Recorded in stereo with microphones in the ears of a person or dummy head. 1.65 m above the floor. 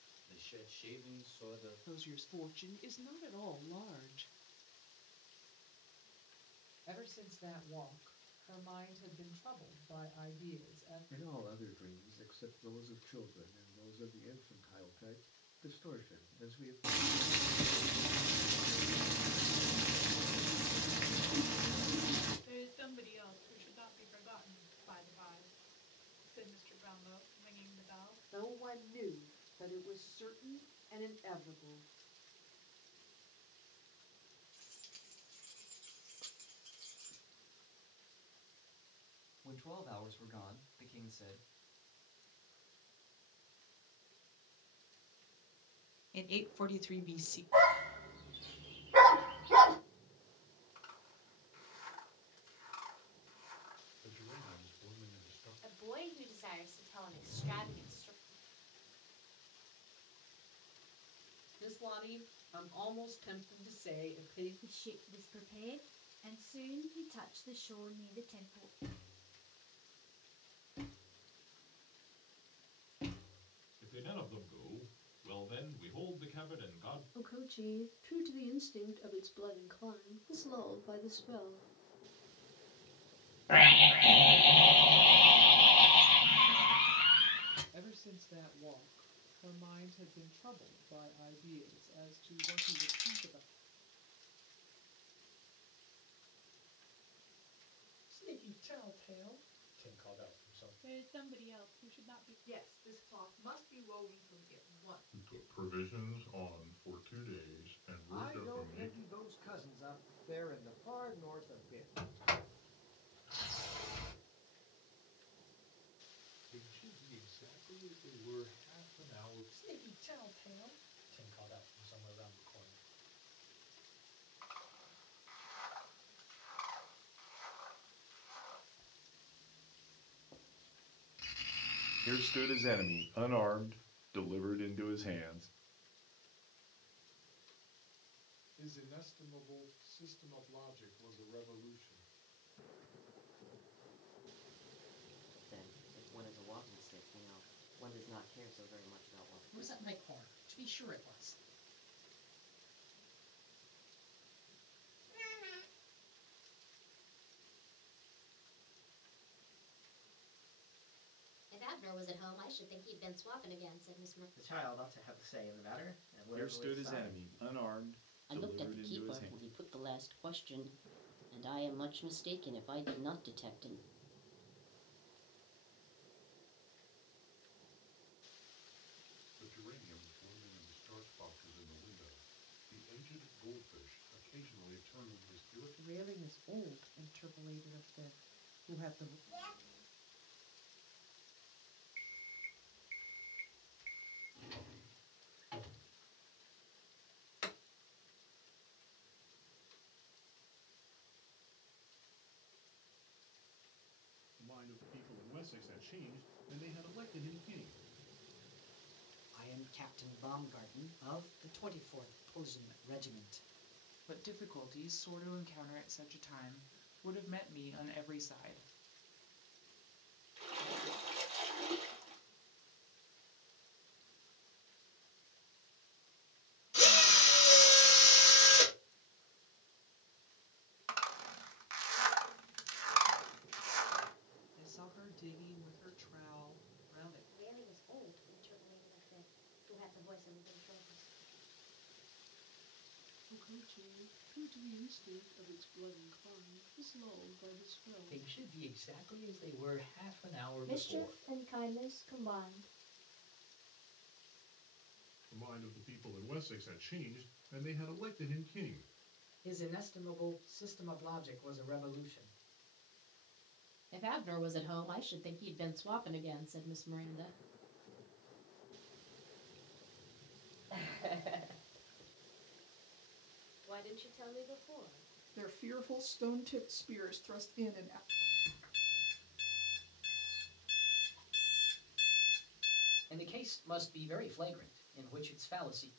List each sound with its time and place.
0.3 s a man speaking: 50° left (ahead or behind), 1.4 m; by 1.8 s 15° left (ahead or behind), 1.7 m
1.9 s a woman speaking: 35° left (ahead or behind), 0.5 m
6.9 s a woman speaking: 20° left (ahead or behind), 1.3 m
11.1 s a man speaking: 20° left (ahead or behind), 0.7 m
16.8 s boiling: 15° right (ahead or behind), 0.6 m
22.5 s a woman speaking: 45° left (ahead or behind), 1.5 m
28.3 s a woman speaking: 15° left (ahead or behind), 0.9 m
34.5 s keys jangling: 25° right (ahead or behind), 0.6 m
39.4 s a man speaking: 15° left (ahead or behind), 1.2 m
46.1 s a woman speaking: 60° left (ahead or behind), 0.6 m
47.5 s a dog barking: 20° right (ahead or behind), 1.1 m
50.8 s a zipper: 45° left (ahead or behind), 1.9 m
54.0 s a man speaking: 50° left (ahead or behind), 1.7 m
55.6 s a woman speaking: 10° left (ahead or behind), 1.7 m
57.1 s a whoosh: 35° left (ahead or behind), 1.1 m
61.6 s a woman speaking: 45° left (ahead or behind), 1.6 m
64.6 s a woman speaking: 10° right (ahead or behind), 0.6 m
68.8 s a thud: 5° right (ahead or behind), 1.0 m
73.8 s a man speaking: 45° left (ahead or behind), 1.9 m
77.2 s a woman speaking: 10° left (ahead or behind), 0.8 m
83.5 s a scream: 25° left (ahead or behind), 0.6 m
87.7 s a woman speaking: 35° right (ahead or behind), 0.5 m
92.4 s a rattle: 65° left (ahead or behind), 0.8 m
98.1 s a man speaking: 40° left (ahead or behind), 1.6 m
100.8 s a woman speaking: 25° right (ahead or behind), 0.5 m
102.5 s a woman speaking: 55° left (ahead or behind), 1.4 m
105.1 s a man speaking: 45° left (ahead or behind), 1.7 m
108.1 s a man speaking: 25° left (ahead or behind), 0.5 m
112.0 s a sliding door: 25° left (ahead or behind), 1.3 m
116.5 s a man speaking: 55° left (ahead or behind), 1.8 m
119.5 s a man speaking: 40° left (ahead or behind), 1.7 m
124.4 s a zipper: 10° left (ahead or behind), 1.6 m
128.8 s writing: 15° left (ahead or behind), 0.7 m
132.1 s a man speaking: 10° right (ahead or behind), 0.7 m
138.6 s a man speaking: 50° left (ahead or behind), 1.4 m
145.5 s a man speaking: centre (ahead or behind), 0.7 m
149.5 s a man speaking: 75° left (ahead or behind), 1.5 m
155.1 s a child speaking: 15° left (ahead or behind), 1.1 m
161.5 s a woman speaking: 65° left (ahead or behind), 1.3 m
164.4 s a man speaking: 75° left (ahead or behind), 1.5 m
166.3 s a man speaking: 75° right (ahead or behind), 0.6 m
168.3 s a woman speaking: 35° right (ahead or behind), 0.6 m
172.9 s a snare drum: 30° left (ahead or behind), 0.9 m
179.4 s a man speaking: 45° left (ahead or behind), 1.4 m
185.8 s a woman speaking: 50° right (ahead or behind), 0.5 m
189.3 s a child speaking: 10° left (ahead or behind), 1.8 m
192.0 s an alarm clock: 20° right (ahead or behind), 0.9 m
194.3 s a drawer: 10° right (ahead or behind), 1.5 m
197.4 s chopping: 55° left (ahead or behind), 1.7 m
204.4 s a man speaking: 35° right (ahead or behind), 0.7 m
209.3 s a man speaking: 70° left (ahead or behind), 0.9 m
214.1 s a woman speaking: 55° left (ahead or behind), 0.7 m
220.4 s a splash: 35° right (ahead or behind), 0.7 m
226.7 s a drill: 30° left (ahead or behind), 0.6 m
230.9 s a zipper: 70° right (ahead or behind), 0.5 m
234.6 s a woman speaking: 70° left (ahead or behind), 1.4 m
237.3 s a woman speaking: 70° left (ahead or behind), 1.2 m
243.3 s a woman speaking: 65° right (ahead or behind), 0.7 m
248.1 s a man speaking: 35° left (ahead or behind), 1.7 m
250.7 s a woman speaking: 40° right (ahead or behind), 0.6 m
255.3 s a man speaking: 10° right (ahead or behind), 0.8 m
259.4 s a man speaking: 65° left (ahead or behind), 1.4 m
263.9 s a woman speaking: 35° right (ahead or behind), 0.6 m
270.7 s laughter: 30° right (ahead or behind), 0.9 m
273.7 s a woman speaking: 20° left (ahead or behind), 1.5 m
275.4 s a woman speaking: 40° right (ahead or behind), 0.6 m
278.1 s an alarm clock: 35° left (ahead or behind), 1.5 m
283.1 s a man speaking: 10° left (ahead or behind), 1.5 m